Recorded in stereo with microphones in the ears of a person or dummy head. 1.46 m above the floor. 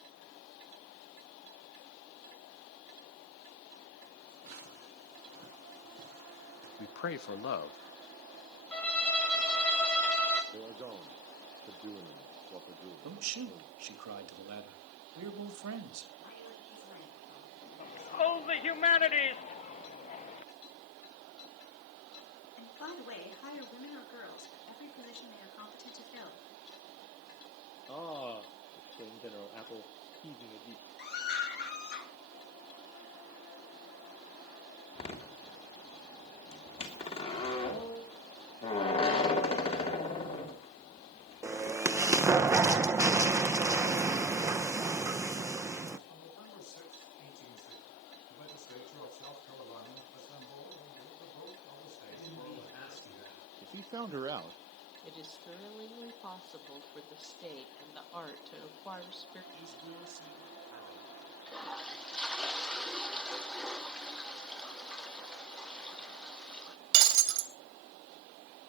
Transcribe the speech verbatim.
We pray for love. Don't shoot, she cried to the ladder. We are both friends. Oh, the humanities! And by the way, hire women or girls for every position they are competent to fill. Ah, exclaimed General Apple, heaving a deep. Found her out. It is thoroughly possible for the state and the art to acquire spiritual power.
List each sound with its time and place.
4.2 s footsteps: 35° right (ahead or behind), 6.5 m
6.8 s a man speaking: 60° left (ahead or behind), 0.7 m
8.7 s a violin: 10° left (ahead or behind), 2.5 m
10.5 s a man speaking: 10° right (ahead or behind), 0.7 m
13.0 s a man speaking: 90° right, 2.5 m
16.2 s a woman speaking: 60° left (ahead or behind), 9.5 m
17.8 s a shout: 40° left (ahead or behind), 0.8 m
22.6 s a woman speaking: 75° left (ahead or behind), 4 m
27.9 s a man speaking: 10° left (ahead or behind), 1.3 m
31.0 s a scream: 55° left (ahead or behind), 3 m
35.0 s a door slam: 30° left (ahead or behind), 2.5 m
41.4 s an explosion: 10° right (ahead or behind), 0.9 m
46.1 s a man speaking: 90° left, 9 m
52.1 s a man speaking: 90° left, 5 m
53.6 s a man speaking: 20° right (ahead or behind), 0.8 m
55.0 s a woman speaking: 5° left (ahead or behind), 1.8 m
59.5 s a man speaking: 70° right (ahead or behind), 4.5 m
61.5 s a toilet flushing: 5° left (ahead or behind), 0.7 m
66.9 s breaking glass: 60° right (ahead or behind), 2.5 m